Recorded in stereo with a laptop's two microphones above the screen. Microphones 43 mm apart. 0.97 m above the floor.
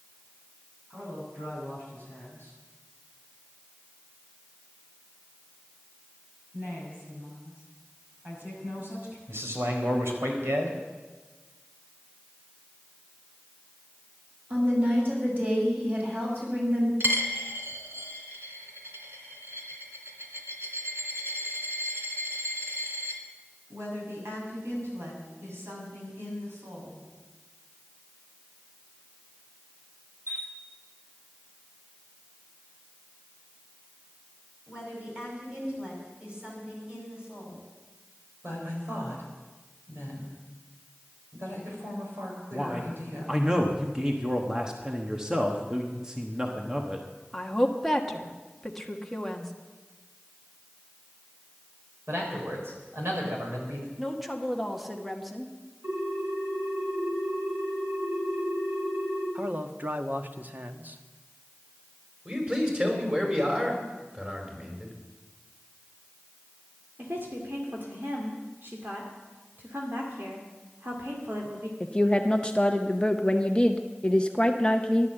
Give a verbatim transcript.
Carlos dry washed his hands. Nay, Simons, I take no such... Missus Langmore was quite dead? On the night of the day he had helped to bring them... Whether the active intellect is something in the soul. Whether the active intellect is something in the soul. But I thought, then, that I could form a far clearer idea. I know, you gave your last penny yourself, though you can see nothing of it. I hope better, Petruchio answered. But afterwards, another government be... No trouble at all, said Remsen. Karlov dry washed his hands. Will you please tell me where we are? Bernard demanded. If it's to be painful to him, she thought, to come back here, how painful it will be. If you had not started the boat when you did, it is quite likely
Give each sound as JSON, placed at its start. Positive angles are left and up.
{"t": 0.9, "sound": "a man speaking", "side_deg": -85, "distance_m": 9.5}
{"t": 6.5, "sound": "a woman speaking", "side_deg": -45, "distance_m": 6.0}
{"t": 9.3, "sound": "a man speaking", "side_deg": -90, "distance_m": 4.0}
{"t": 14.5, "sound": "a woman speaking", "side_deg": -45, "distance_m": 7.5}
{"t": 17.0, "sound": "a dropped coin", "side_deg": -70, "distance_m": 2.5}
{"t": 23.7, "sound": "a woman speaking", "side_deg": -85, "distance_m": 6.5}
{"t": 30.3, "sound": "a chime", "side_deg": -75, "distance_m": 8.5}
{"t": 34.7, "sound": "a woman speaking", "side_deg": -30, "distance_m": 6.0}
{"t": 38.4, "sound": "a woman speaking", "side_deg": -80, "distance_m": 5.5}
{"t": 42.5, "sound": "a man speaking", "side_deg": -20, "distance_m": 1.1}
{"t": 47.3, "sound": "a woman speaking", "side_deg": 5, "distance_m": 1.3}
{"t": 52.1, "sound": "a man speaking", "side_deg": -75, "distance_m": 5.5}
{"t": 54.0, "sound": "a woman speaking", "side_deg": 0, "distance_m": 1.4}
{"t": 55.8, "sound": "a ringtone", "side_deg": -85, "distance_m": 7.0}
{"t": 59.4, "sound": "a man speaking", "side_deg": -45, "distance_m": 1.3}
{"t": 62.2, "sound": "a man speaking", "side_deg": -30, "distance_m": 5.0}
{"t": 67.0, "sound": "a woman speaking", "side_deg": -55, "distance_m": 2.0}
{"t": 71.8, "sound": "a woman speaking", "side_deg": 25, "distance_m": 0.7}